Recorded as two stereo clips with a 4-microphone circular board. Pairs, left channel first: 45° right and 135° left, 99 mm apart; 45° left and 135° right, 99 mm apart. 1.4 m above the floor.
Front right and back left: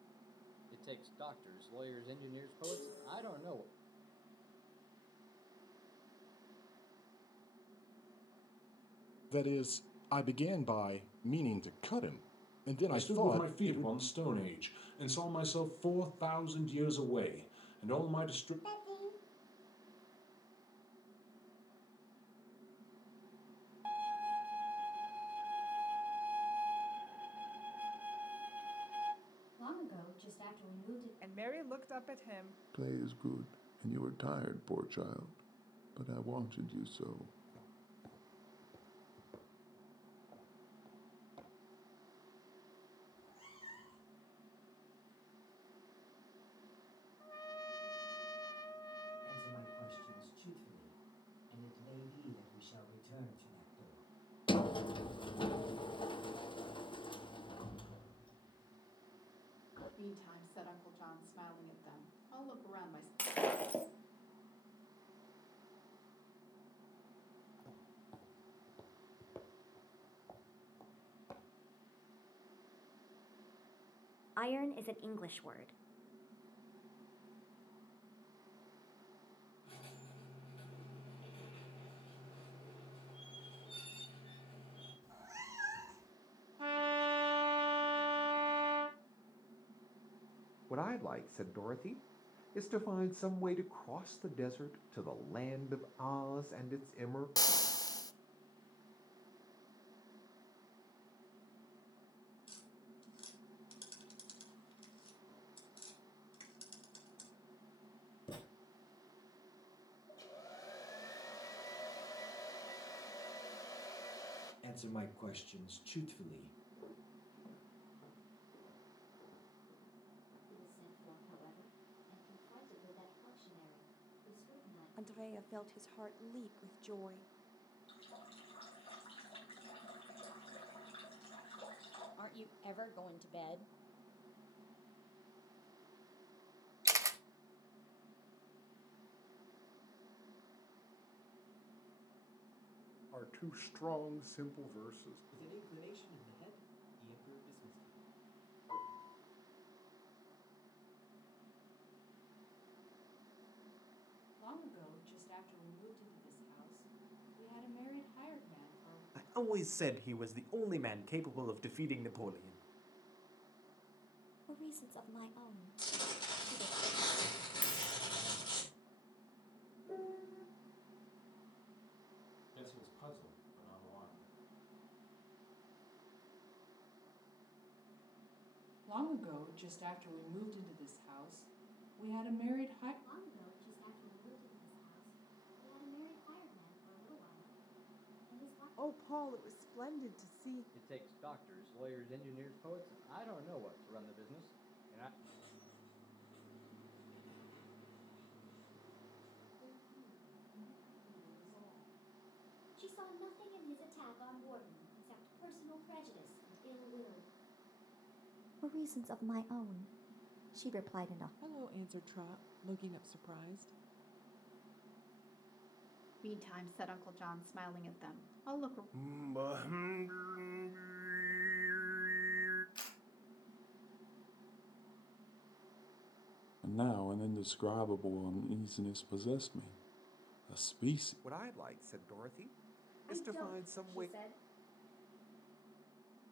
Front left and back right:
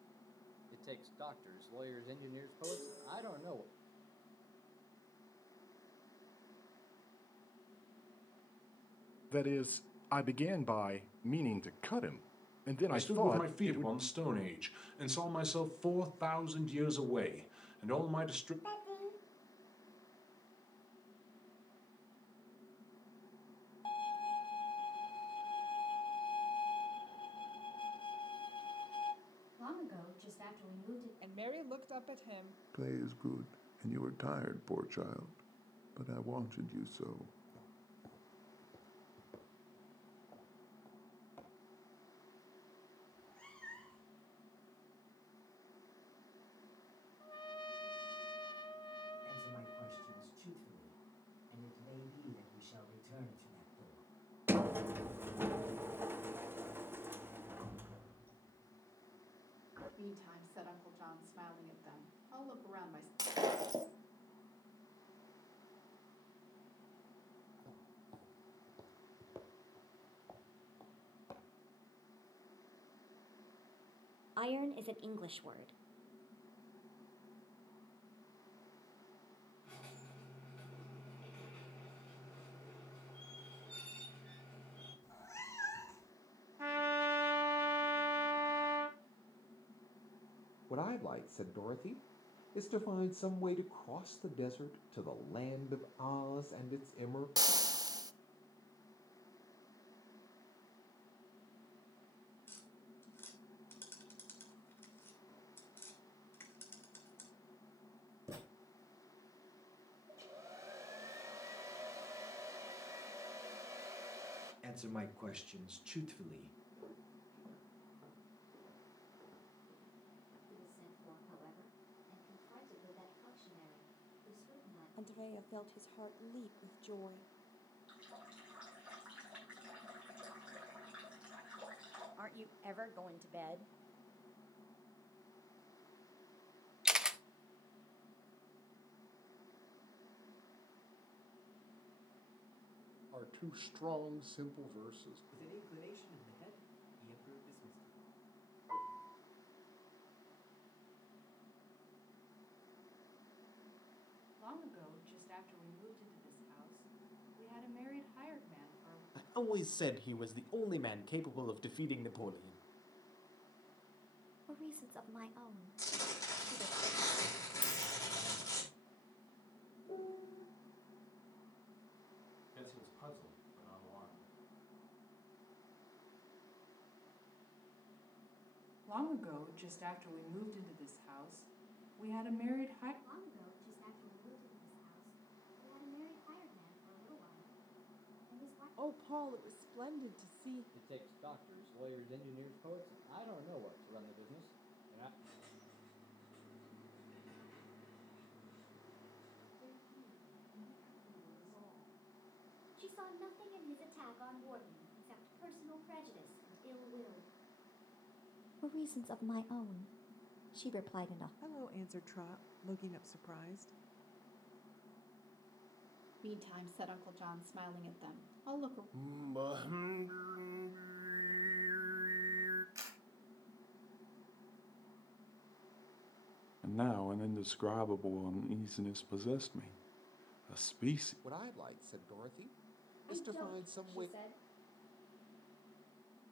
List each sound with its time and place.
0.7 s a man speaking: 175° left, 0.8 m
2.6 s a chime: 20° right, 5 m
9.3 s a man speaking: 30° right, 0.6 m
12.9 s a man speaking: 55° right, 1.6 m
18.6 s a child speaking: 25° right, 1.8 m
23.9 s a violin: 65° left, 0.8 m
29.6 s a woman speaking: 75° right, 8.5 m
31.2 s a woman speaking: 155° right, 0.7 m
32.7 s a man speaking: 170° left, 0.6 m
37.5 s footsteps: 30° left, 1.5 m; by 41.5 s 110° left, 3 m
43.1 s a cat meowing: 35° right, 2 m
47.2 s a trumpet: 5° left, 0.7 m
49.2 s a man speaking: 75° right, 8.5 m
54.5 s a sliding door: 70° right, 0.6 m
60.0 s a woman speaking: 75° right, 4.5 m
63.2 s breaking glass: 110° right, 1.9 m
67.6 s footsteps: 130° right, 2.5 m; by 71.4 s straight ahead, 2 m
74.4 s a woman speaking: 115° right, 0.9 m
79.6 s a squeak: 35° right, 6.5 m
85.0 s a cat meowing: 90° left, 0.8 m
86.6 s a trumpet: 160° left, 4 m
90.7 s a man speaking: 30° left, 0.7 m
97.4 s frying: 90° right, 0.6 m
102.5 s tapping: 20° right, 3 m
108.3 s writing: 80° right, 3.5 m
110.1 s a hair dryer: 85° right, 1.8 m
114.6 s a man speaking: 55° right, 1.6 m
116.8 s footsteps: 75° right, 5.5 m; by 120.4 s 50° right, 6.5 m
120.5 s a woman speaking: 40° right, 7 m
125.0 s a woman speaking: 40° left, 1.1 m
127.9 s a running tap: 55° right, 9 m
132.2 s a woman speaking: 70° right, 1.0 m
136.8 s a camera shutter: 150° left, 0.8 m
143.1 s a man speaking: 110° right, 1.2 m
145.3 s a man speaking: 20° right, 4 m
148.7 s a piano: 75° right, 9.5 m
154.4 s a woman speaking: 60° right, 3 m
159.2 s a man speaking: 80° left, 0.9 m
164.5 s a woman speaking: 60° right, 1.1 m
165.8 s tearing paper: 10° right, 4 m
167.6 s a dropped coin: 60° left, 2 m
169.9 s a piano: 45° left, 3.5 m
172.6 s a man speaking: 30° right, 7.5 m
178.9 s a woman speaking: 160° left, 3 m
183.0 s a woman speaking: 80° right, 8.5 m
188.8 s a woman speaking: 100° right, 0.6 m
190.7 s a man speaking: 145° right, 1.1 m
195.2 s a squeak: 45° right, 7.5 m
199.6 s a woman speaking: 40° right, 4.5 m
202.8 s a woman speaking: 60° right, 3.5 m
208.6 s a woman speaking: 85° left, 0.5 m
211.4 s a woman speaking: 105° left, 0.8 m
216.2 s a woman speaking: 120° right, 1.6 m
218.9 s singing: 165° right, 0.6 m
222.8 s a camera shutter: 80° right, 3 m
226.6 s a man speaking: 30° right, 0.7 m
231.2 s a man speaking: 160° right, 0.6 m
233.1 s a woman speaking: 20° left, 1.3 m